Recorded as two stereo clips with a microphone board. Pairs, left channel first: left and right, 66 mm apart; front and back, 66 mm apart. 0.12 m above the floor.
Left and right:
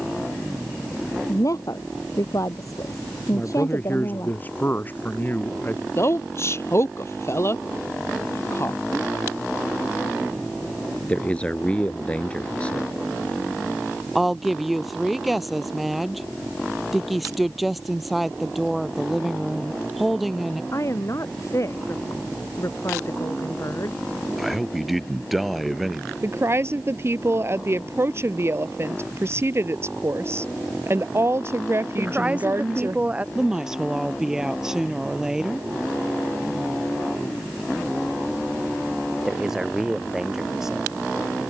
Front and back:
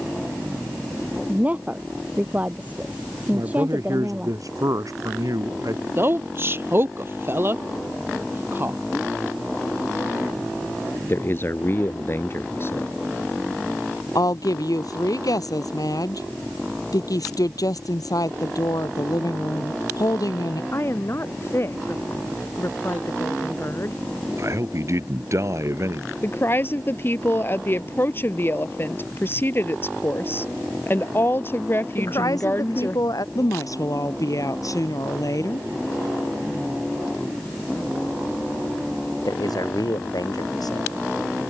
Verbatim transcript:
Never, replied the sleuth. My brother hears this first from you. I don't choke a fella. Cough. There is a real danger, he said. I'll give you three guesses, Madge. Dickie stood just inside the door of the living room, holding an... I am not sick, replied the golden bird. I hope he didn't die of anything. The cries of the people at the approach of the elephant preceded its course, and all took refuge in gardens. Of the, people at the mice will all be out sooner or later. There is a real danger, he said.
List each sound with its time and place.
1.3 s a woman speaking: 115° left
3.3 s a man speaking: 150° left
6.0 s a woman speaking: 130° left
11.1 s a man speaking: 25° left
14.2 s a woman speaking: straight ahead
20.7 s a woman speaking: 50° left
24.4 s a man speaking: straight behind
26.2 s a woman speaking: 50° right
32.0 s a woman speaking: 20° right
33.4 s a woman speaking: 10° right
39.2 s a man speaking: 5° right